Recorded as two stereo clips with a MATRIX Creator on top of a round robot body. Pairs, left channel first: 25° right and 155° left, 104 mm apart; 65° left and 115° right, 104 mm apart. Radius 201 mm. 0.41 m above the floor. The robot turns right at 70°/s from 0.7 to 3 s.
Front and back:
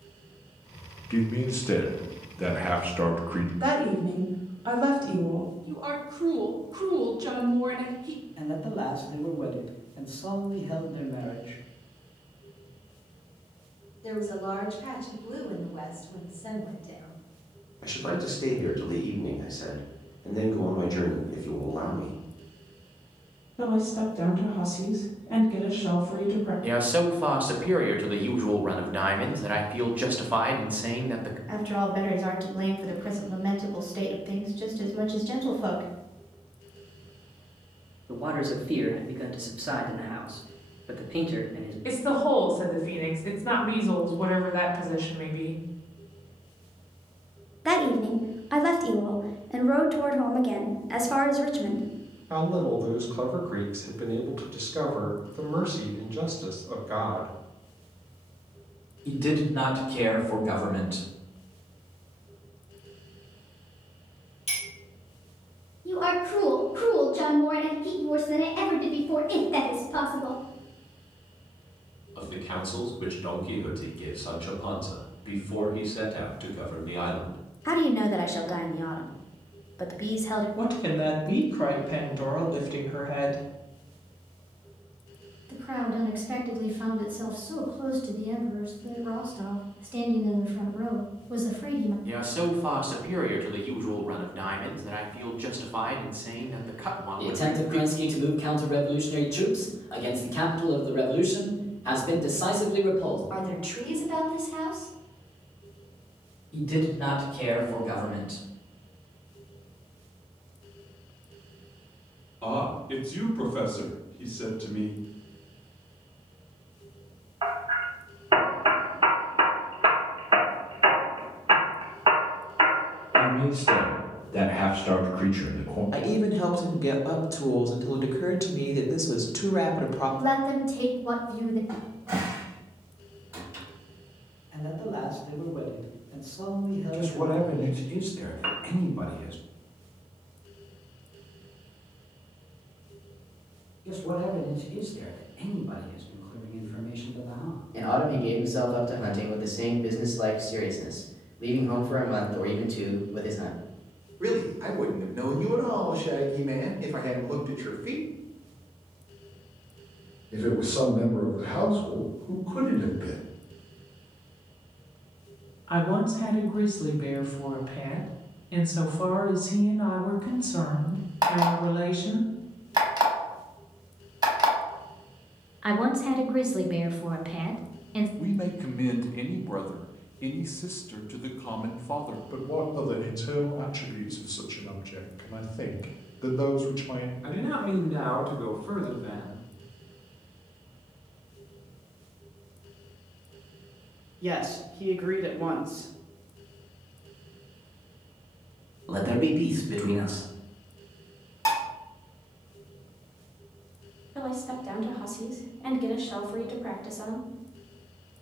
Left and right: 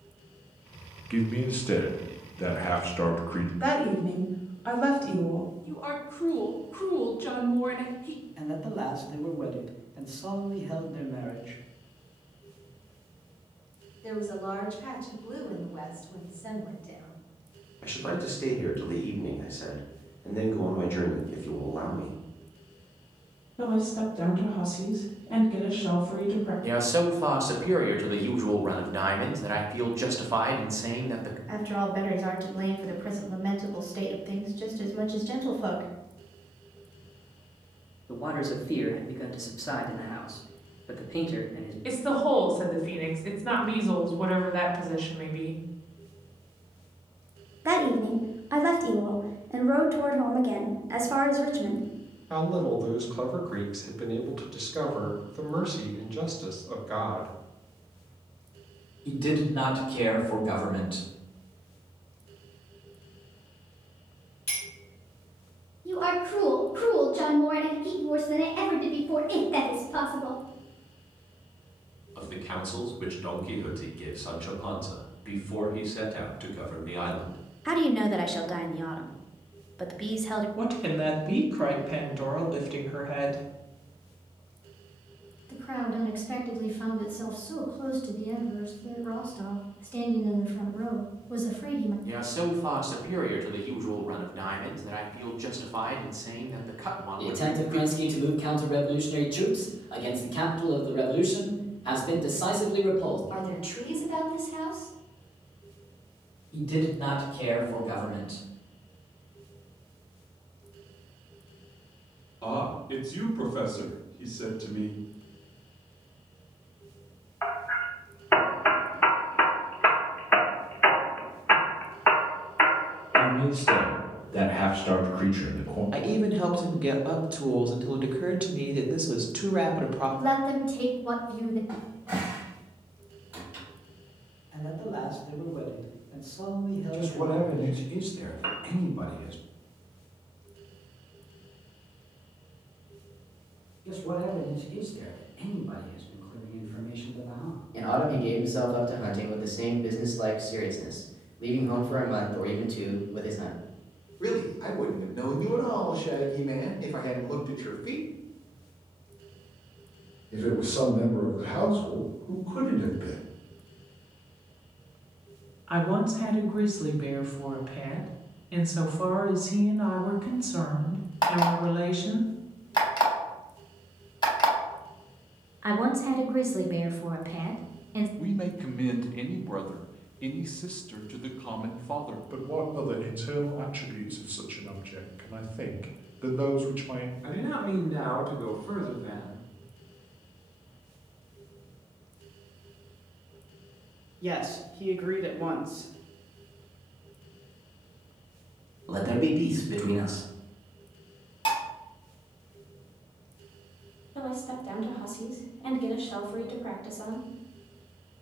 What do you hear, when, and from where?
1.1 s a man speaking: 20° right, 0.8 m; by 3.5 s 110° left, 0.8 m
3.6 s a woman speaking: 140° left, 1.3 m
5.6 s a woman speaking: 125° left, 0.9 m
8.4 s a man speaking: 25° right, 1.2 m
14.0 s a woman speaking: 10° right, 1.4 m
17.8 s a man speaking: 10° left, 1.0 m
23.6 s a woman speaking: 30° left, 1.3 m
26.6 s a man speaking: 140° right, 0.9 m
31.5 s a woman speaking: 150° right, 1.4 m
38.1 s a man speaking: 90° left, 1.0 m
41.9 s a woman speaking: 15° right, 1.3 m
47.6 s a woman speaking: 115° right, 0.8 m
52.3 s a man speaking: 165° left, 1.3 m
59.0 s a man speaking: 45° left, 1.7 m
64.5 s a clink: 5° left, 1.9 m
65.8 s a woman speaking: 20° left, 1.0 m
72.2 s a man speaking: 5° right, 1.5 m
77.7 s a woman speaking: 20° right, 0.8 m
80.6 s a woman speaking: 25° right, 1.5 m
85.5 s a woman speaking: 115° left, 1.3 m
92.0 s a man speaking: 140° right, 1.1 m
97.2 s a man speaking: 40° left, 1.7 m
103.3 s a woman speaking: 55° left, 1.8 m
106.5 s a man speaking: 50° left, 1.8 m
112.4 s a man speaking: 45° left, 1.7 m
117.4 s hammering: 135° left, 0.8 m
123.2 s a man speaking: 35° left, 1.8 m
125.9 s a woman speaking: 50° right, 0.9 m
130.2 s a woman speaking: straight ahead, 1.3 m
131.7 s a cupboard door: 165° right, 1.1 m
134.5 s a man speaking: 25° left, 1.7 m
136.9 s a man speaking: 45° left, 1.4 m
138.4 s a piano: 150° right, 1.2 m
143.8 s a man speaking: 40° left, 1.8 m
147.7 s a man speaking: 35° left, 1.9 m
154.2 s a man speaking: 100° left, 1.1 m
160.3 s a man speaking: 45° left, 1.9 m
165.7 s a woman speaking: 25° right, 1.5 m
171.2 s an alarm clock: 105° left, 1.0 m
175.6 s a woman speaking: 130° right, 0.8 m
178.2 s a man speaking: 5° left, 0.7 m
182.3 s a man speaking: 50° right, 0.9 m
187.2 s a man speaking: 85° left, 1.7 m
194.2 s a man speaking: 155° right, 0.8 m
198.9 s a man speaking: 150° right, 1.1 m
201.4 s dishes clattering: 35° left, 0.8 m
204.2 s a woman speaking: 65° left, 1.4 m